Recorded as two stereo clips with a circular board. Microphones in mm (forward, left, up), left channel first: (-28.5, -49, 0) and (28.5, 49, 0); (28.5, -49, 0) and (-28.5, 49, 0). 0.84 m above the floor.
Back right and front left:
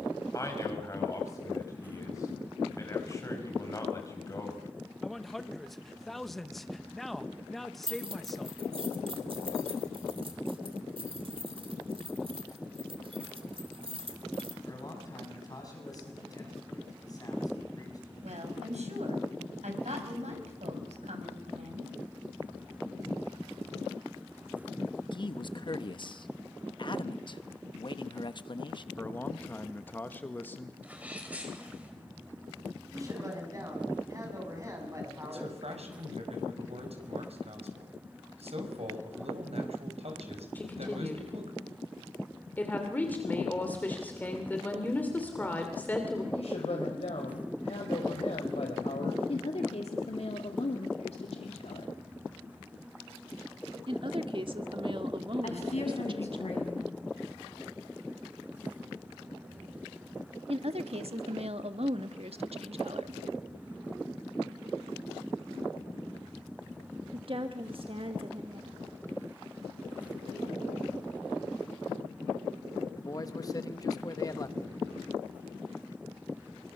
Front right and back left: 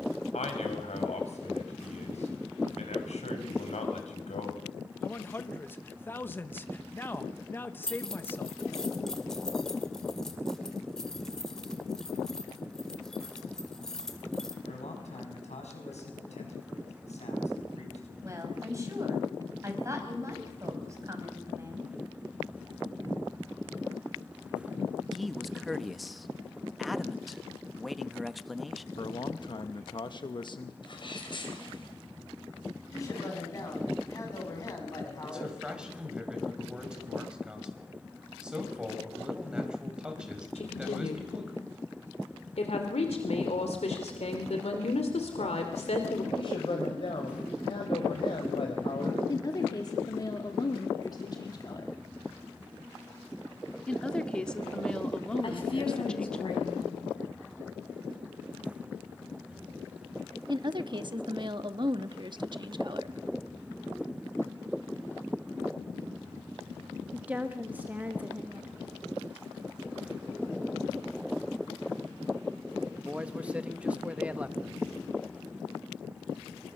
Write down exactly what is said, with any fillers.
I know how obstinate he is, and I'm sure he will not let you go. I want hundreds, thousands, now, now to save myself. For a long time, Natasha listened attentively to the sounds of the breeze. Well, I'm sure. I thought you liked those, commented Gwen. He was courteous, adamant, waiting her explanation. For a long time, Natasha listened. You should let him down, hand over hand, my power. So fresh and vivid were the words of Mark's gospel, so full of little natural touches that would. It hath reached me, O auspicious king, that when Eunice the scribe said to you should let him down, hand over hand, by the power. In other cases, the male alone appears to change color. In other cases, the male alone I fear something great. In other cases, the male alone appears to change color. You don't understand it. The boys were sitting just where they had left them.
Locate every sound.
0.3 s a man speaking: 60° right, 5 m
5.0 s a man speaking: 35° right, 1.0 m
7.8 s keys jangling: 25° left, 2.5 m
14.7 s a man speaking: 65° right, 6.5 m
18.2 s a woman speaking: 60° left, 5.5 m
25.1 s a man speaking: 150° right, 0.9 m
29.0 s a man speaking: 55° right, 1.0 m
30.8 s a sneeze: 15° right, 4.5 m
32.9 s a man speaking: straight ahead, 7.5 m
35.2 s a man speaking: 40° left, 5 m
40.5 s a woman speaking: 45° right, 3 m
46.3 s a man speaking: 95° right, 3.5 m
49.3 s a woman speaking: 110° right, 2 m
53.9 s a woman speaking: 20° left, 1.7 m
55.4 s a woman speaking: 100° right, 6.5 m
60.5 s a woman speaking: 75° left, 1.1 m
67.1 s a woman speaking: 50° left, 1.4 m
73.0 s a man speaking: 165° right, 1.0 m